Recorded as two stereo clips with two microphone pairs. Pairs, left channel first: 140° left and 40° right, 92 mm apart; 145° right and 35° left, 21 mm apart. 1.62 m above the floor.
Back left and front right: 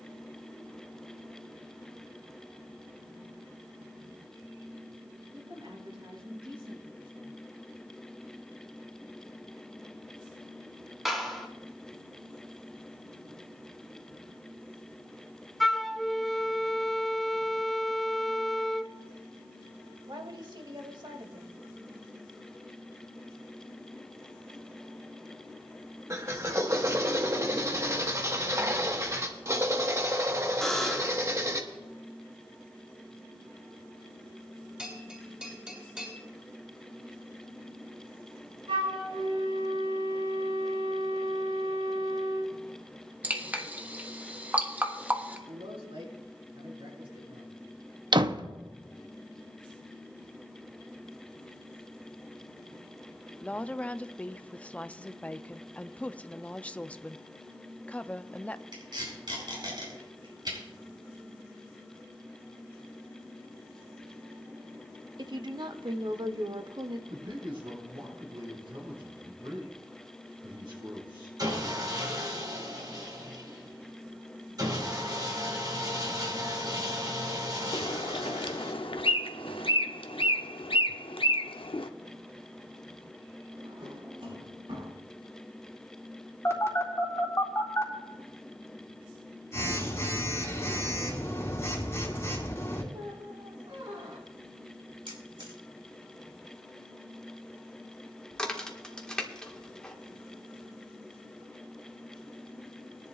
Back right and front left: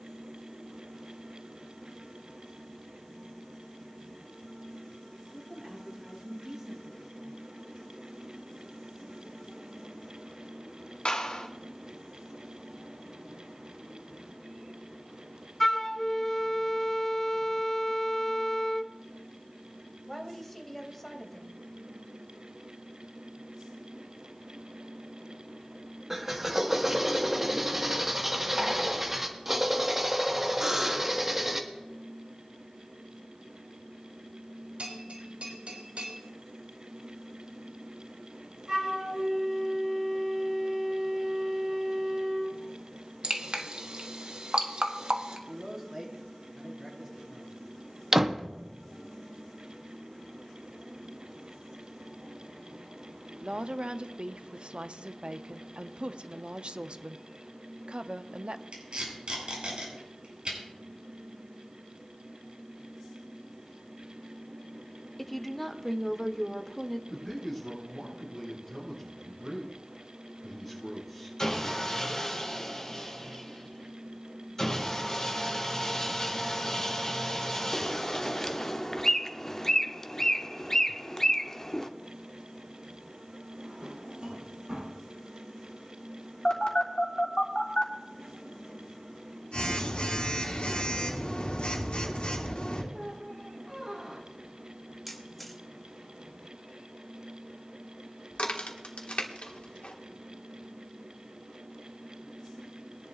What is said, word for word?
Lard a round of beef with slices of bacon and put in a large saucepan. Cover and let... If you do not bring over your opponent... The pig is remarkably intelligent and brave, but he's gross.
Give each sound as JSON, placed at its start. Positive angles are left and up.
{"t": 5.3, "sound": "a woman speaking", "azimuth_deg": -40, "distance_m": 6.0}
{"t": 11.1, "sound": "a clap", "azimuth_deg": -125, "distance_m": 2.5}
{"t": 15.6, "sound": "a flute", "azimuth_deg": -120, "distance_m": 0.6}
{"t": 20.1, "sound": "a woman speaking", "azimuth_deg": -70, "distance_m": 2.5}
{"t": 26.1, "sound": "a drill", "azimuth_deg": -35, "distance_m": 1.1}
{"t": 30.6, "sound": "a buzzer", "azimuth_deg": 60, "distance_m": 1.2}
{"t": 34.8, "sound": "a bell", "azimuth_deg": 40, "distance_m": 5.5}
{"t": 38.7, "sound": "a flute", "azimuth_deg": -30, "distance_m": 5.5}
{"t": 43.2, "sound": "dripping", "azimuth_deg": 25, "distance_m": 1.2}
{"t": 45.5, "sound": "a man speaking", "azimuth_deg": -40, "distance_m": 4.5}
{"t": 48.1, "sound": "a door slam", "azimuth_deg": -40, "distance_m": 0.7}
{"t": 53.4, "sound": "a woman speaking", "azimuth_deg": 60, "distance_m": 0.5}
{"t": 58.7, "sound": "tape being pulled", "azimuth_deg": -5, "distance_m": 6.5}
{"t": 65.2, "sound": "a woman speaking", "azimuth_deg": -70, "distance_m": 0.9}
{"t": 67.1, "sound": "a man speaking", "azimuth_deg": -55, "distance_m": 5.5}
{"t": 71.4, "sound": "sawing", "azimuth_deg": -80, "distance_m": 4.5}
{"t": 77.7, "sound": "a bird", "azimuth_deg": 145, "distance_m": 0.6}
{"t": 83.5, "sound": "a drawer", "azimuth_deg": -20, "distance_m": 8.5}
{"t": 86.5, "sound": "a phone buzzing", "azimuth_deg": -165, "distance_m": 2.5}
{"t": 92.9, "sound": "a squeak", "azimuth_deg": -30, "distance_m": 2.5}
{"t": 95.1, "sound": "a camera shutter", "azimuth_deg": -60, "distance_m": 2.5}
{"t": 98.3, "sound": "a crack", "azimuth_deg": -135, "distance_m": 1.5}